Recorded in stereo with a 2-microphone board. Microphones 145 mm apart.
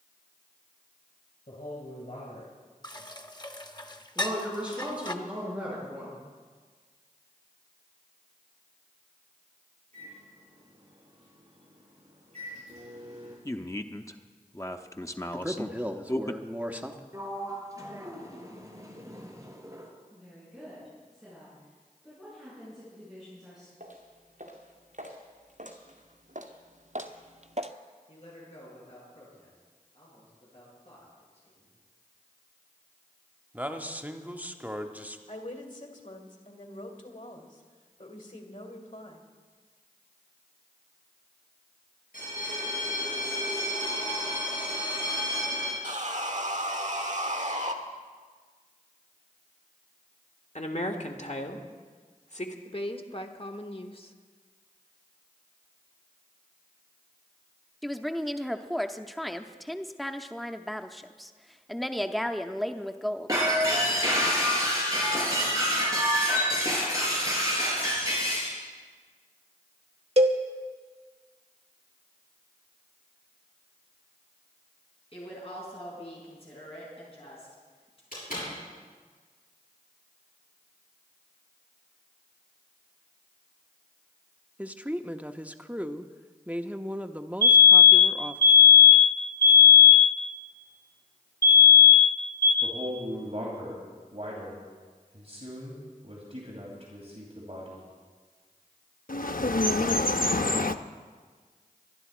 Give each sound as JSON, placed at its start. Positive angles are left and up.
{"t": 1.5, "sound": "a man speaking", "side_deg": 60, "distance_m": 3.5}
{"t": 2.8, "sound": "dishes clattering", "side_deg": 30, "distance_m": 0.8}
{"t": 4.2, "sound": "a woman speaking", "side_deg": -10, "distance_m": 7.5}
{"t": 9.9, "sound": "a microwave", "side_deg": -50, "distance_m": 8.5}
{"t": 13.4, "sound": "a man speaking", "side_deg": 20, "distance_m": 0.7}
{"t": 15.3, "sound": "a man speaking", "side_deg": -10, "distance_m": 0.9}
{"t": 17.1, "sound": "a sliding door", "side_deg": -20, "distance_m": 2.0}
{"t": 20.1, "sound": "a woman speaking", "side_deg": -5, "distance_m": 6.5}
{"t": 23.8, "sound": "footsteps", "side_deg": -55, "distance_m": 3.0}
{"t": 28.1, "sound": "a man speaking", "side_deg": 50, "distance_m": 8.0}
{"t": 33.5, "sound": "a man speaking", "side_deg": -10, "distance_m": 0.9}
{"t": 35.3, "sound": "a woman speaking", "side_deg": 65, "distance_m": 2.5}
{"t": 42.1, "sound": "a bell", "side_deg": 70, "distance_m": 5.0}
{"t": 45.8, "sound": "sawing", "side_deg": -55, "distance_m": 1.2}
{"t": 50.5, "sound": "a woman speaking", "side_deg": 50, "distance_m": 1.4}
{"t": 52.6, "sound": "a woman speaking", "side_deg": 40, "distance_m": 1.1}
{"t": 57.8, "sound": "a woman speaking", "side_deg": 0, "distance_m": 0.6}
{"t": 63.3, "sound": "breaking glass", "side_deg": -25, "distance_m": 4.5}
{"t": 70.2, "sound": "a cowbell", "side_deg": -45, "distance_m": 0.9}
{"t": 75.1, "sound": "a woman speaking", "side_deg": 40, "distance_m": 4.5}
{"t": 78.1, "sound": "a door slam", "side_deg": 75, "distance_m": 7.0}
{"t": 84.6, "sound": "a woman speaking", "side_deg": -10, "distance_m": 0.7}
{"t": 87.4, "sound": "a fire alarm", "side_deg": 15, "distance_m": 5.5}
{"t": 92.6, "sound": "a man speaking", "side_deg": -40, "distance_m": 2.5}
{"t": 99.1, "sound": "a bird", "side_deg": 70, "distance_m": 0.6}